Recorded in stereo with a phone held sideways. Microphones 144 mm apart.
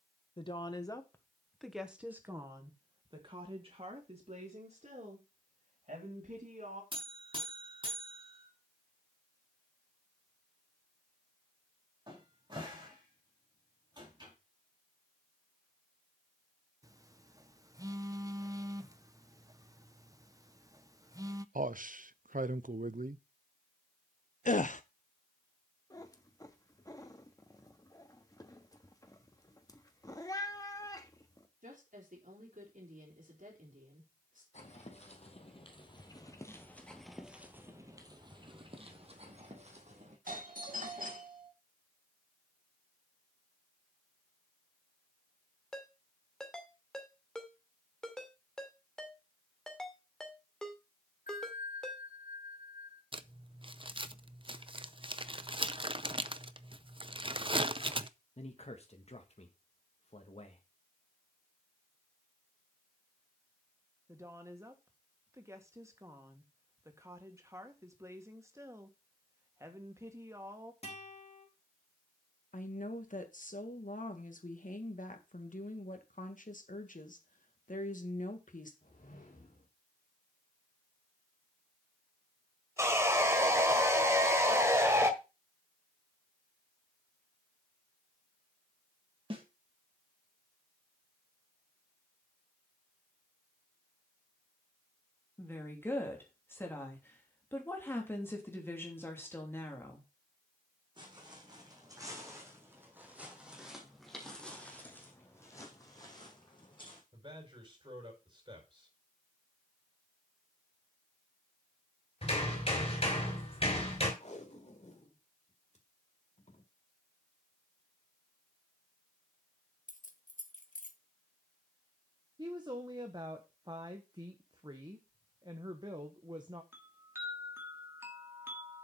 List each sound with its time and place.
0.4 s a woman speaking: 40° left (ahead or behind), 1.5 m; by 6.8 s 60° right (ahead or behind), 4 m
6.9 s a buzzer: 40° right (ahead or behind), 4.5 m
12.1 s a cupboard door: 35° right (ahead or behind), 3.5 m
16.8 s a phone buzzing: 25° right (ahead or behind), 0.5 m
21.6 s a man speaking: 75° right (ahead or behind), 0.5 m
24.4 s a gasp: 65° left (ahead or behind), 0.7 m
25.9 s a cat meowing: 25° left (ahead or behind), 1.3 m
31.6 s a woman speaking: 70° right (ahead or behind), 3.5 m
34.5 s footsteps: 55° left (ahead or behind), 2.5 m; by 40.2 s 55° right (ahead or behind), 3 m
40.3 s a doorbell: 75° right (ahead or behind), 3 m
45.7 s a ringtone: 5° left (ahead or behind), 1.9 m
51.3 s a bell: 70° left (ahead or behind), 0.9 m
53.1 s crumpling: 40° right (ahead or behind), 0.5 m
58.4 s a man speaking: 50° left (ahead or behind), 1.4 m
64.1 s a woman speaking: 20° right (ahead or behind), 1.9 m
70.8 s a guitar: 50° left (ahead or behind), 4 m
72.5 s a woman speaking: 70° left (ahead or behind), 1.9 m
78.8 s a whoosh: 70° left (ahead or behind), 3 m
82.8 s sawing: 20° right (ahead or behind), 1.5 m
89.3 s a snare drum: 40° right (ahead or behind), 2 m
95.4 s a woman speaking: 15° left (ahead or behind), 2.5 m
101.0 s footsteps: 35° right (ahead or behind), 4 m; by 107.0 s 40° left (ahead or behind), 4 m
107.1 s a man speaking: 35° right (ahead or behind), 5 m
112.2 s hammering: 45° left (ahead or behind), 5 m
114.2 s tape being pulled: 55° left (ahead or behind), 1.9 m
119.9 s keys jangling: 65° left (ahead or behind), 1.3 m
122.4 s a woman speaking: 30° right (ahead or behind), 1.2 m
126.7 s a chime: 15° right (ahead or behind), 1.7 m